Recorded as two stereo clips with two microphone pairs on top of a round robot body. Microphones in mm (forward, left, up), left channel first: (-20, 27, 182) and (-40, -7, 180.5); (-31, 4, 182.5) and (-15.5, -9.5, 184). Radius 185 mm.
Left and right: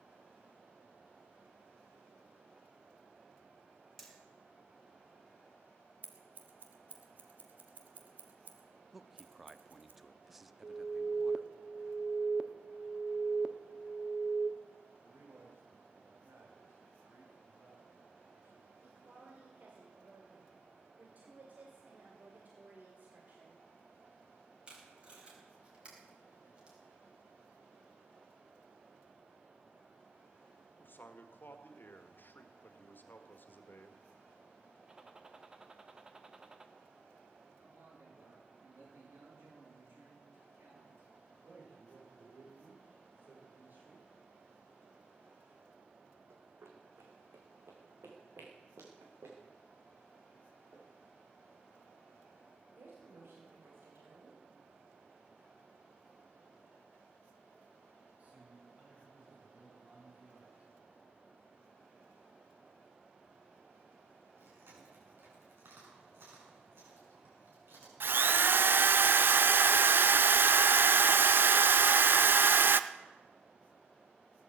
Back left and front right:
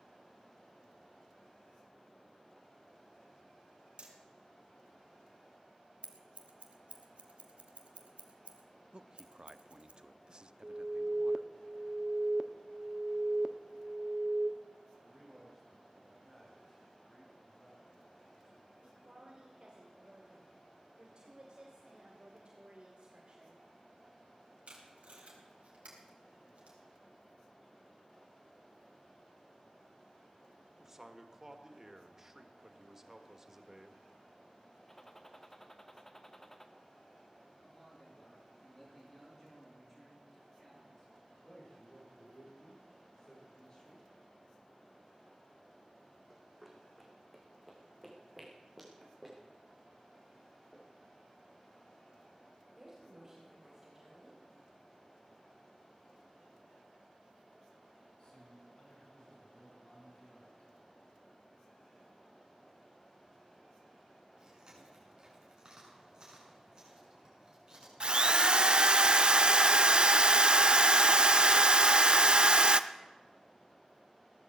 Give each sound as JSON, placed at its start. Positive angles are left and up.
{"t": 4.0, "sound": "hammering", "azimuth_deg": -25, "distance_m": 2.0}
{"t": 6.0, "sound": "scissors", "azimuth_deg": -70, "distance_m": 0.7}
{"t": 8.9, "sound": "a man speaking", "azimuth_deg": -40, "distance_m": 0.9}
{"t": 10.6, "sound": "an alarm", "azimuth_deg": -75, "distance_m": 1.0}
{"t": 15.0, "sound": "a man speaking", "azimuth_deg": -135, "distance_m": 3.0}
{"t": 18.8, "sound": "a woman speaking", "azimuth_deg": -85, "distance_m": 2.5}
{"t": 24.7, "sound": "tape being pulled", "azimuth_deg": -60, "distance_m": 4.5}
{"t": 30.8, "sound": "a man speaking", "azimuth_deg": 30, "distance_m": 1.7}
{"t": 34.9, "sound": "a gunshot", "azimuth_deg": -175, "distance_m": 1.6}
{"t": 37.6, "sound": "a man speaking", "azimuth_deg": -140, "distance_m": 8.5}
{"t": 41.4, "sound": "a man speaking", "azimuth_deg": -160, "distance_m": 8.5}
{"t": 46.3, "sound": "running footsteps", "azimuth_deg": -130, "distance_m": 2.0}
{"t": 52.8, "sound": "a woman speaking", "azimuth_deg": -110, "distance_m": 3.5}
{"t": 58.2, "sound": "a man speaking", "azimuth_deg": -175, "distance_m": 6.0}
{"t": 64.4, "sound": "chewing", "azimuth_deg": -95, "distance_m": 6.5}
{"t": 68.0, "sound": "a drill", "azimuth_deg": -90, "distance_m": 0.5}